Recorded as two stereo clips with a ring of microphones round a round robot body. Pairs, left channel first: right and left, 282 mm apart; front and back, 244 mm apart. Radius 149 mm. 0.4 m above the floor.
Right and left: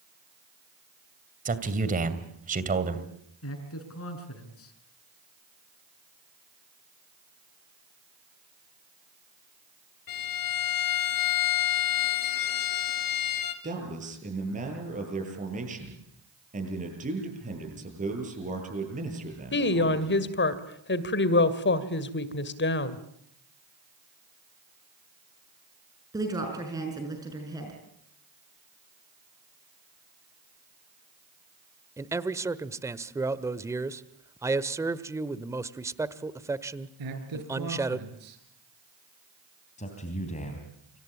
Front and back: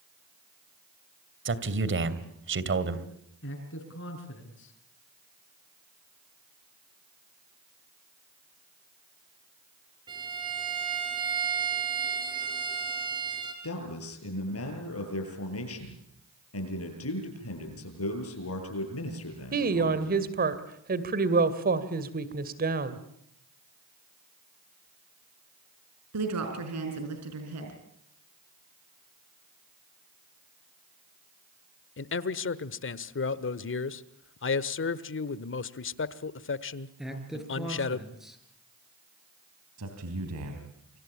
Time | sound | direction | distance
1.4 | a man speaking | 150° left | 2.5 m
3.4 | a man speaking | 50° right | 6.5 m
10.1 | a violin | 105° right | 2.5 m
13.6 | a man speaking | 25° left | 9 m
19.5 | a woman speaking | 130° right | 2 m
26.1 | a woman speaking | 170° left | 5 m
32.0 | a man speaking | 10° left | 1.2 m
37.0 | a man speaking | 90° left | 6.5 m
39.8 | a man speaking | 155° right | 3.5 m